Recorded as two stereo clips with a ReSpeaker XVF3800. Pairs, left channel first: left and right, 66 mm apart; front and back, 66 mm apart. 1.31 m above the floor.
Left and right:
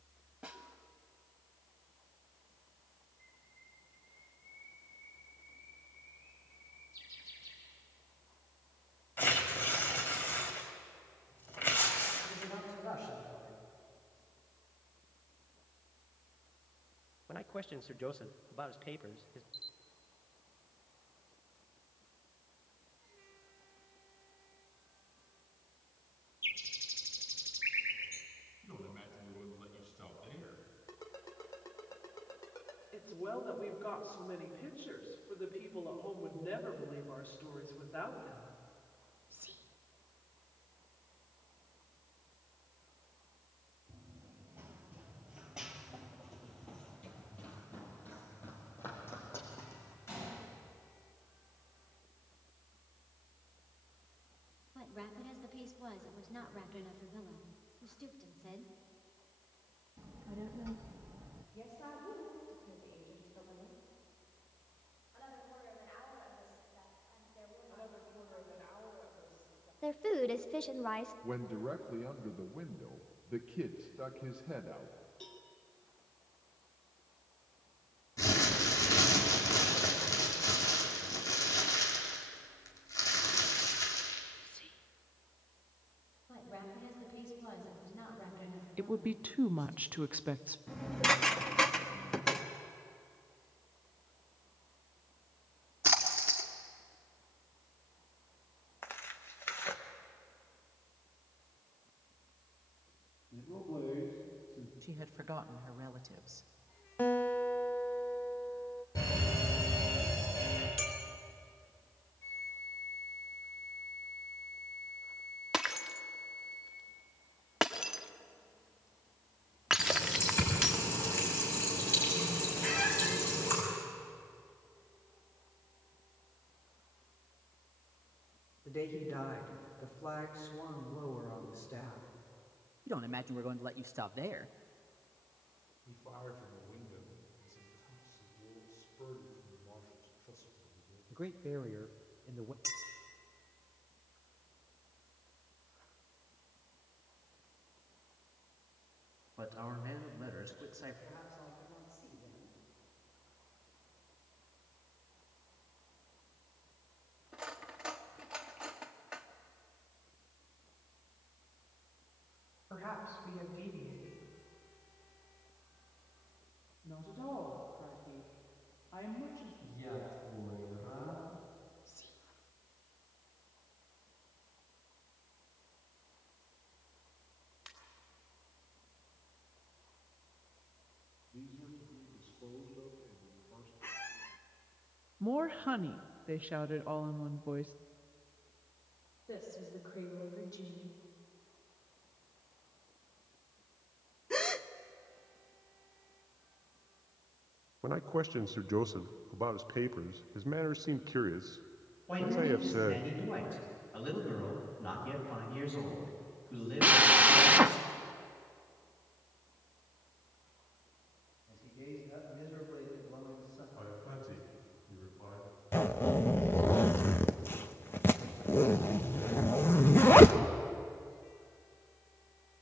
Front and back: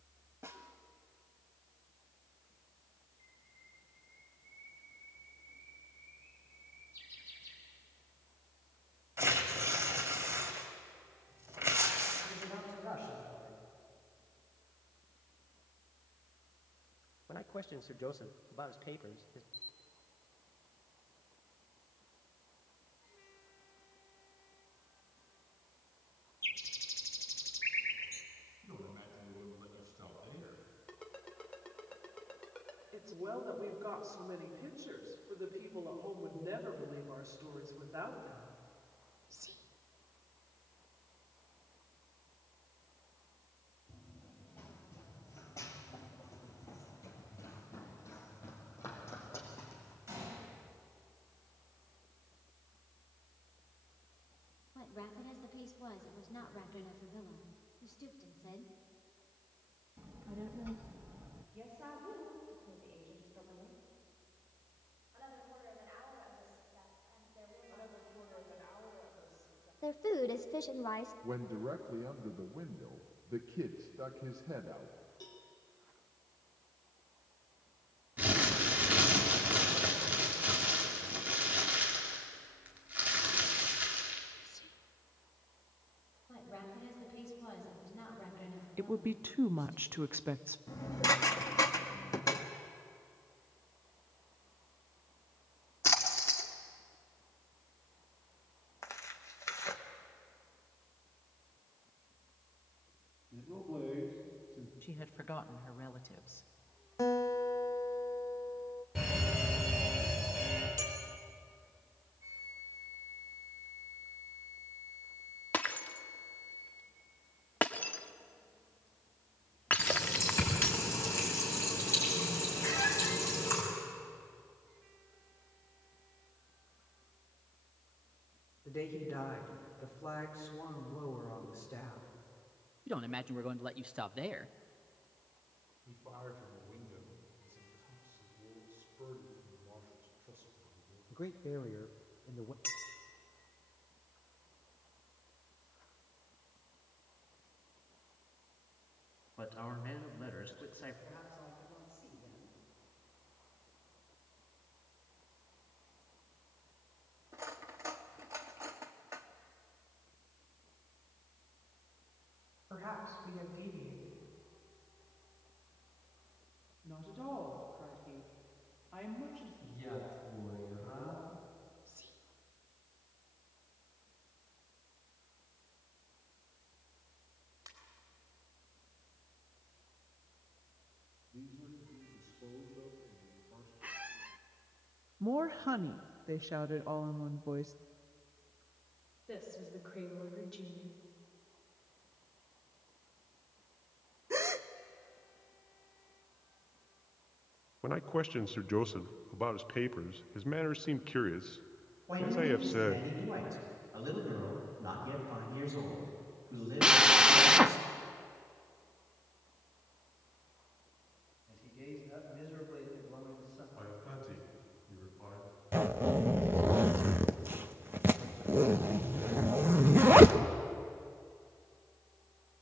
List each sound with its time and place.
0.4 s a snare drum: 160° right, 1.7 m
3.2 s a bird: 55° left, 6.5 m
9.2 s tearing paper: 145° left, 2.5 m
12.2 s a man speaking: 125° left, 9.5 m
17.3 s a man speaking: 15° left, 0.9 m
19.5 s a camera shutter: 10° right, 0.6 m
26.4 s a bird: 40° right, 1.7 m
28.6 s a man speaking: 170° left, 5.5 m
30.9 s a ringtone: 70° left, 2.5 m
32.9 s a woman speaking: 155° left, 3 m
39.3 s whispering: 145° right, 0.9 m
43.9 s running footsteps: 60° right, 2.5 m; by 50.0 s 45° left, 4.5 m
50.1 s a gunshot: 135° left, 10 m
54.8 s a woman speaking: 5° left, 3 m
60.0 s a child speaking: 140° right, 1.2 m
61.5 s a woman speaking: 115° left, 4.5 m
65.1 s a woman speaking: 130° left, 8 m
67.7 s a woman speaking: 30° left, 5.5 m
69.8 s a woman speaking: 10° left, 1.0 m
71.2 s a man speaking: 165° right, 1.1 m
75.2 s a cowbell: 10° left, 3 m
78.2 s crumpling: 115° left, 3 m
84.4 s whispering: 20° left, 0.8 m
86.3 s a woman speaking: 45° left, 7 m
88.8 s a woman speaking: 140° right, 0.6 m
90.7 s dishes clattering: 10° left, 1.3 m
95.8 s a splash: 40° right, 1.5 m
98.8 s tearing paper: 35° left, 1.1 m
103.3 s a man speaking: 105° left, 2.5 m
104.8 s a woman speaking: 55° right, 1.2 m
107.0 s a guitar: 30° left, 0.7 m
109.0 s a fire alarm: 90° left, 7.5 m
110.8 s a clink: 175° left, 3.5 m
112.2 s a flute: 150° left, 8 m
115.5 s breaking glass: 15° right, 0.9 m
119.8 s a running tap: 45° left, 6 m
122.6 s a squeak: 20° left, 2.5 m
128.7 s a woman speaking: 45° left, 4.5 m
132.9 s a man speaking: 110° right, 0.6 m
135.8 s a man speaking: 125° left, 4 m
141.1 s a man speaking: 20° right, 0.7 m
142.6 s a clink: 60° right, 1.8 m
149.4 s a man speaking: 55° right, 2.5 m
151.1 s a man speaking: 50° left, 4.5 m
157.3 s cutlery clinking: 165° right, 1.0 m
162.7 s a woman speaking: 135° left, 6 m
166.8 s a woman speaking: 90° left, 3 m
169.6 s a man speaking: 50° left, 9 m
171.8 s whispering: 130° left, 1.7 m
177.7 s a ringtone: straight behind, 3.5 m
181.3 s a man speaking: 155° left, 3 m
183.8 s a squeak: 125° left, 0.6 m
185.2 s a woman speaking: 155° right, 0.5 m
189.3 s a woman speaking: 80° left, 4 m
194.3 s a gasp: 165° left, 0.6 m
197.8 s a man speaking: 80° right, 0.6 m
202.1 s a man speaking: 150° left, 8 m
206.8 s a drill: 120° right, 0.7 m
211.5 s a man speaking: 90° left, 6.5 m
213.8 s a man speaking: 85° left, 8.5 m
215.7 s a zipper: 135° left, 0.7 m